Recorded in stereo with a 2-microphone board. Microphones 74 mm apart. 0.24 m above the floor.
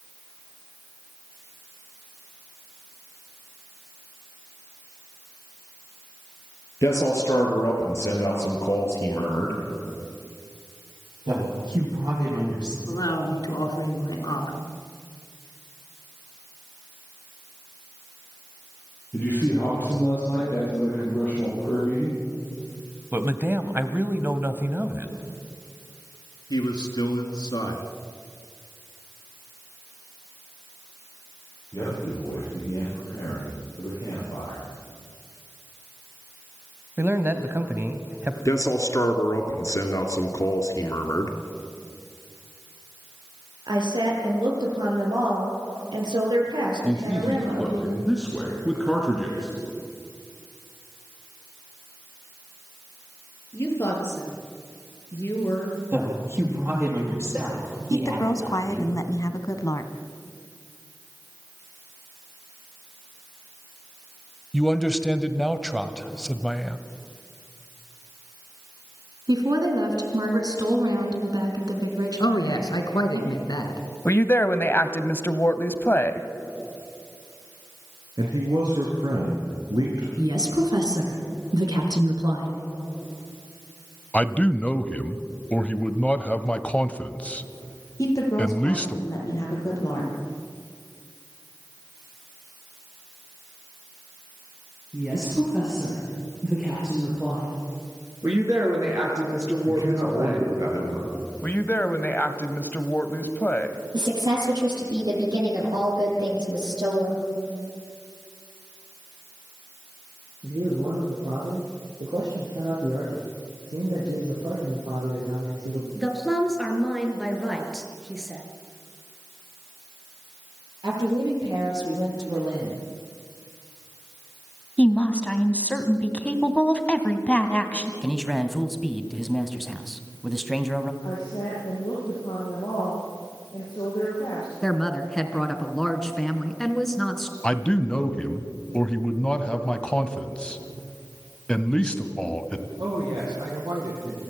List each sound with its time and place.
6.8 s a man speaking: 40° left (ahead or behind), 4.5 m
11.3 s a woman speaking: 75° right (ahead or behind), 7.5 m
12.9 s a woman speaking: 60° left (ahead or behind), 3.5 m
19.1 s a man speaking: 25° left (ahead or behind), 6.5 m
23.1 s a man speaking: 30° right (ahead or behind), 1.7 m
26.5 s a man speaking: 65° left (ahead or behind), 3.5 m
31.7 s a man speaking: 50° left (ahead or behind), 8.5 m
37.0 s a man speaking: 30° right (ahead or behind), 1.3 m
38.5 s a man speaking: 45° left (ahead or behind), 3 m
43.7 s a woman speaking: 75° right (ahead or behind), 6 m
46.8 s a man speaking: 5° left (ahead or behind), 3 m
53.5 s a woman speaking: 35° left (ahead or behind), 5.5 m
55.9 s a woman speaking: 35° right (ahead or behind), 6 m
57.9 s a woman speaking: 50° left (ahead or behind), 1.9 m
64.5 s a man speaking: 5° left (ahead or behind), 1.0 m
69.3 s a woman speaking: 60° right (ahead or behind), 3.5 m
72.2 s a man speaking: 65° left (ahead or behind), 3 m
74.0 s a woman speaking: 30° left (ahead or behind), 1.2 m
78.2 s a man speaking: 70° right (ahead or behind), 3.5 m
80.2 s a woman speaking: 65° right (ahead or behind), 4.5 m
84.1 s a man speaking: 15° left (ahead or behind), 0.9 m
88.0 s a woman speaking: 45° left (ahead or behind), 7 m
94.9 s a woman speaking: 5° right (ahead or behind), 6 m
98.2 s a woman speaking: 45° right (ahead or behind), 4.5 m
99.7 s a man speaking: 50° right (ahead or behind), 6 m
101.4 s a woman speaking: 25° left (ahead or behind), 1.5 m
103.9 s a woman speaking: 75° right (ahead or behind), 7.5 m
110.4 s a man speaking: 80° right, 5.5 m
116.0 s a woman speaking: centre (ahead or behind), 4 m
120.8 s a woman speaking: 55° right (ahead or behind), 5.5 m
124.8 s a woman speaking: 15° left (ahead or behind), 2 m
128.0 s a man speaking: centre (ahead or behind), 1.5 m
131.0 s a woman speaking: 55° left (ahead or behind), 7.5 m
134.6 s a woman speaking: 5° left (ahead or behind), 2.5 m
137.4 s a man speaking: 15° left (ahead or behind), 1.4 m
142.8 s a man speaking: 85° right, 9.5 m